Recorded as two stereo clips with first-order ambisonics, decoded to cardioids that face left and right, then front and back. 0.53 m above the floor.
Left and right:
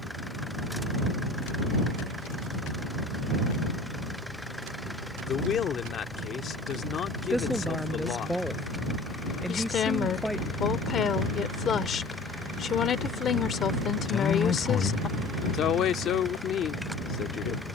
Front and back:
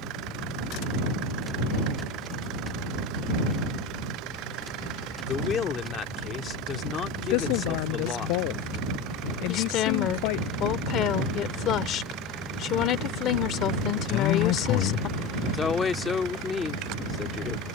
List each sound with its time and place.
5.3 s a man speaking: 45° left
7.3 s a woman speaking: straight ahead
9.5 s a woman speaking: 35° left
14.1 s a man speaking: 25° left
15.4 s a woman speaking: 60° left